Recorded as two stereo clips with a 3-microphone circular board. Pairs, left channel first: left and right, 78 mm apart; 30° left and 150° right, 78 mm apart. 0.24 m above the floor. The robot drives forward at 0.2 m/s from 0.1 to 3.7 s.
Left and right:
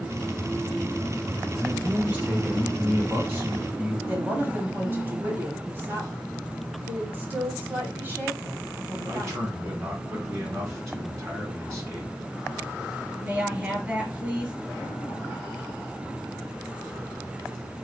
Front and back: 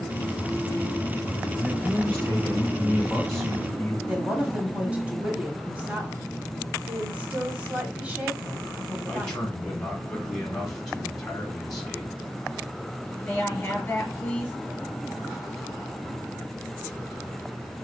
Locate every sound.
1.6 s a man speaking: 35° right, 2.0 m; by 4.0 s 50° right, 1.8 m
4.1 s a woman speaking: 100° right, 1.1 m
9.1 s a man speaking: 55° right, 1.7 m
13.2 s a woman speaking: 30° right, 1.8 m